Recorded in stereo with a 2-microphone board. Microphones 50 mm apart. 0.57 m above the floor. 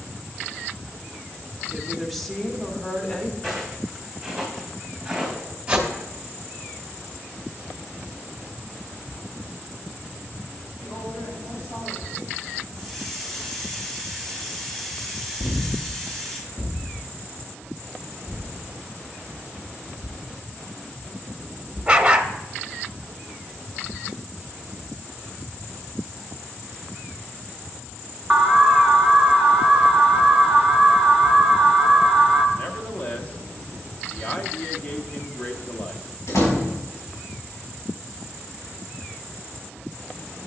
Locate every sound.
1.7 s a woman speaking: 10° right (ahead or behind), 0.8 m; by 3.3 s 20° left (ahead or behind), 1.3 m
3.4 s footsteps: 10° left (ahead or behind), 2 m; by 5.4 s 15° right (ahead or behind), 2.5 m
5.7 s a whoosh: 25° right (ahead or behind), 0.9 m
10.8 s a woman speaking: 65° left (ahead or behind), 3 m
12.8 s a hiss: 10° left (ahead or behind), 1.9 m
15.4 s breathing: 15° left (ahead or behind), 0.7 m
21.9 s a dog barking: 25° right (ahead or behind), 0.5 m
28.3 s an alarm: 10° right (ahead or behind), 0.8 m
32.6 s a man speaking: 30° left (ahead or behind), 0.7 m
36.3 s a door slam: 75° left (ahead or behind), 3.5 m